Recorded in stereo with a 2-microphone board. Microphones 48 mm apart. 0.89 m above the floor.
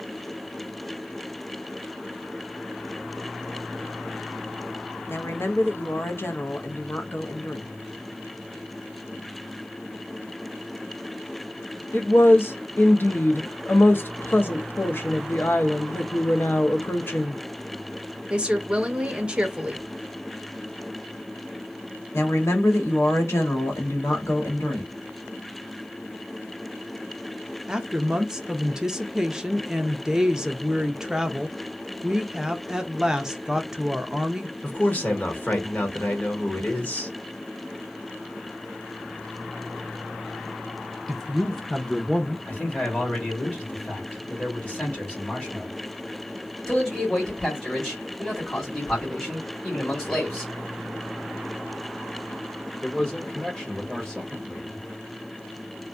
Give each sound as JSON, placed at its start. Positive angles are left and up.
{"t": 5.1, "sound": "a woman speaking", "side_deg": 55, "distance_m": 0.6}
{"t": 11.9, "sound": "a woman speaking", "side_deg": 50, "distance_m": 0.6}
{"t": 18.3, "sound": "a woman speaking", "side_deg": -20, "distance_m": 0.7}
{"t": 22.1, "sound": "a woman speaking", "side_deg": 65, "distance_m": 1.0}
{"t": 27.7, "sound": "a woman speaking", "side_deg": -10, "distance_m": 0.6}
{"t": 34.6, "sound": "a man speaking", "side_deg": 35, "distance_m": 1.1}
{"t": 41.1, "sound": "a man speaking", "side_deg": 10, "distance_m": 0.8}
{"t": 42.5, "sound": "a man speaking", "side_deg": 25, "distance_m": 2.0}
{"t": 46.7, "sound": "a man speaking", "side_deg": 25, "distance_m": 2.0}
{"t": 52.8, "sound": "a man speaking", "side_deg": 15, "distance_m": 1.4}